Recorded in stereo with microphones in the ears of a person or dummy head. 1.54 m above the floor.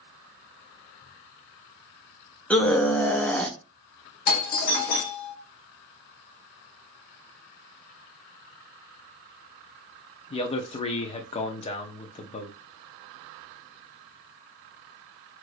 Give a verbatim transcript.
Ugh. The other three had gone down with the boat.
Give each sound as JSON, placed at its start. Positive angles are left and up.
{"t": 2.5, "sound": "a scream", "side_deg": 10, "distance_m": 0.7}
{"t": 4.3, "sound": "a doorbell", "side_deg": 50, "distance_m": 0.9}
{"t": 10.3, "sound": "a man speaking", "side_deg": 35, "distance_m": 0.6}